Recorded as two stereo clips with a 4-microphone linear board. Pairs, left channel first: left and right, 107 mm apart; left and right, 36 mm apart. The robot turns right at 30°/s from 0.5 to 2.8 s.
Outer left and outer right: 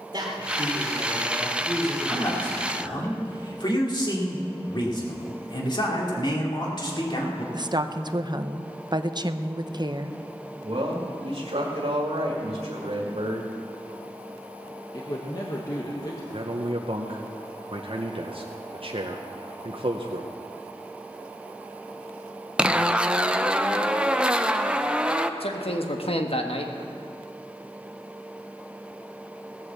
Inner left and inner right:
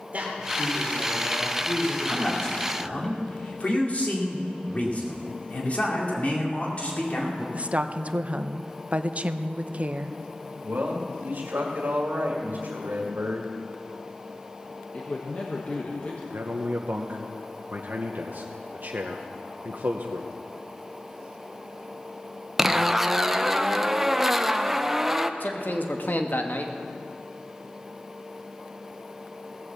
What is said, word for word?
That for you seem reasonable, and besides, a man ought to speak out. The stockings were hung by the chimney with care. Well, you struck it all right, Mister Redbird. It would never do to fix not only a bunk, my tiny desk, a chair, and clothes room. Certain things were planned that night.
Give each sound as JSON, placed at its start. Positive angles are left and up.
{"t": 0.1, "sound": "a man speaking", "azimuth_deg": -45, "distance_m": 3.0}
{"t": 2.1, "sound": "a man speaking", "side_deg": 25, "distance_m": 2.5}
{"t": 7.5, "sound": "a woman speaking", "side_deg": -40, "distance_m": 0.7}
{"t": 10.6, "sound": "a man speaking", "side_deg": -75, "distance_m": 2.0}
{"t": 14.9, "sound": "a man speaking", "side_deg": 35, "distance_m": 1.2}
{"t": 16.3, "sound": "a man speaking", "side_deg": -60, "distance_m": 0.8}
{"t": 22.6, "sound": "a zipper", "side_deg": -10, "distance_m": 0.5}
{"t": 25.4, "sound": "a man speaking", "side_deg": 65, "distance_m": 1.2}